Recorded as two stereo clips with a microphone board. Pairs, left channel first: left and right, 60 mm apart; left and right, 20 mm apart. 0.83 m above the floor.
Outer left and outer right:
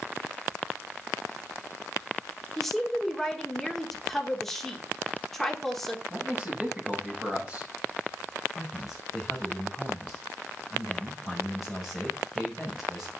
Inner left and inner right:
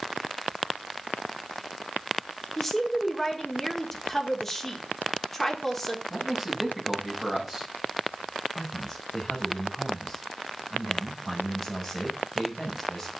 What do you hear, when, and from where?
2.6 s a woman speaking: 5° left (ahead or behind), 2.5 m
6.1 s a man speaking: 20° right (ahead or behind), 5 m
8.6 s a man speaking: 5° right (ahead or behind), 4.5 m